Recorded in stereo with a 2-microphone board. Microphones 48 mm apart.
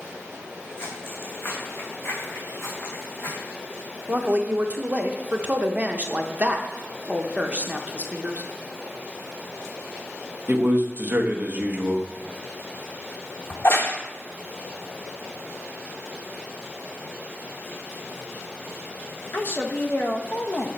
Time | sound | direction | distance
0.8 | footsteps | 50° left (ahead or behind) | 2.5 m
4.1 | a woman speaking | 35° right (ahead or behind) | 0.8 m
10.5 | a man speaking | 40° right (ahead or behind) | 1.2 m
13.5 | a crack | 55° left (ahead or behind) | 1.0 m
19.3 | a woman speaking | 40° left (ahead or behind) | 1.0 m